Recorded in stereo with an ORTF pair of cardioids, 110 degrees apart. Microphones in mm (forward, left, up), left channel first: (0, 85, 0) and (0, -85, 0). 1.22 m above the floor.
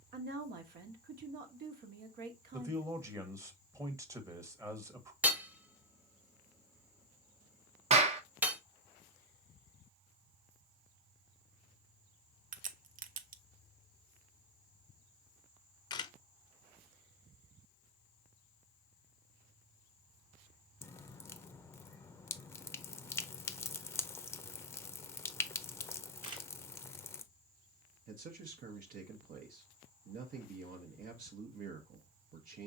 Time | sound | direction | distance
0.1 | a woman speaking | 70° right | 1.3 m
2.5 | a man speaking | 15° right | 1.2 m
5.2 | hammering | 10° right | 0.8 m
7.9 | a clap | 40° right | 0.9 m
12.5 | a crack | 55° right | 0.6 m
15.9 | a camera shutter | 25° left | 0.6 m
20.8 | dripping | 15° left | 0.6 m
26.2 | a camera shutter | 30° right | 1.4 m
28.1 | a man speaking | 55° right | 1.0 m